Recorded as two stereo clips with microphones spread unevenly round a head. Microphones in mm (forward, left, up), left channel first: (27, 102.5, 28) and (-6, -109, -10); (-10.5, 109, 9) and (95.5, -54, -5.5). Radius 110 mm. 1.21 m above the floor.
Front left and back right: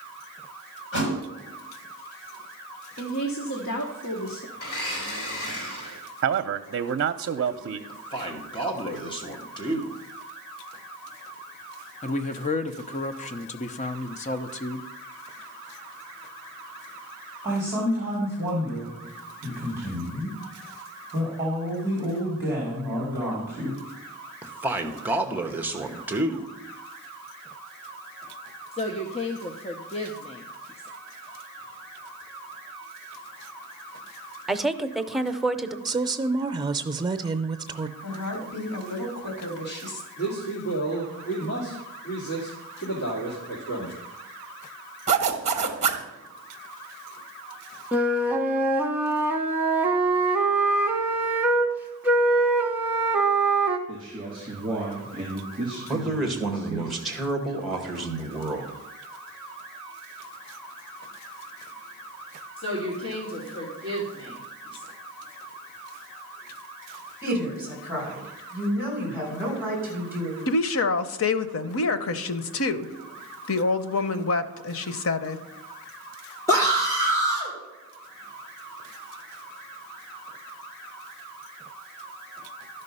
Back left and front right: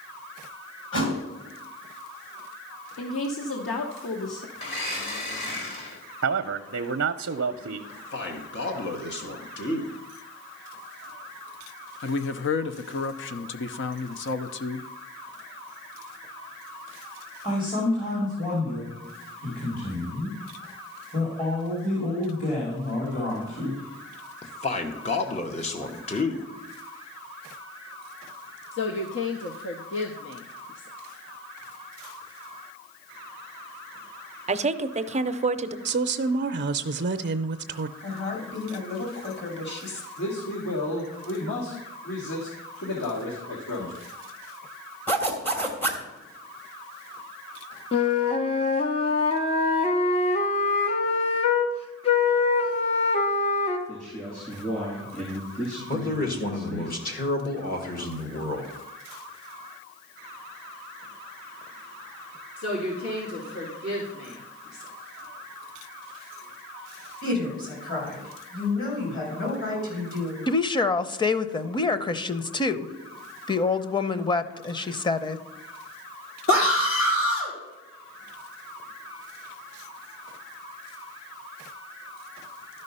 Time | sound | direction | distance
0.9 | a thud | 115° left | 5 m
3.0 | a woman speaking | 115° left | 1.2 m
4.6 | a blender | 105° left | 4 m
6.2 | a man speaking | 70° right | 0.5 m
7.9 | a man speaking | 155° left | 1.1 m
12.0 | a man speaking | 140° left | 0.6 m
17.4 | a man speaking | straight behind | 3 m
24.4 | a man speaking | 175° right | 0.8 m
28.7 | a woman speaking | 145° left | 0.7 m
34.5 | a woman speaking | 20° right | 0.6 m
35.9 | a woman speaking | 30° right | 0.5 m
38.0 | a woman speaking | 95° left | 3 m
40.2 | a man speaking | 125° left | 2.5 m
45.1 | a zipper | 160° right | 1.1 m
47.9 | a flute | 175° left | 0.8 m
53.9 | a man speaking | 165° right | 2.5 m
55.9 | a man speaking | 175° left | 1.7 m
62.6 | a woman speaking | 150° left | 3 m
67.2 | a woman speaking | straight behind | 4.5 m
70.5 | a woman speaking | 55° left | 0.7 m
76.5 | a scream | 160° left | 3.5 m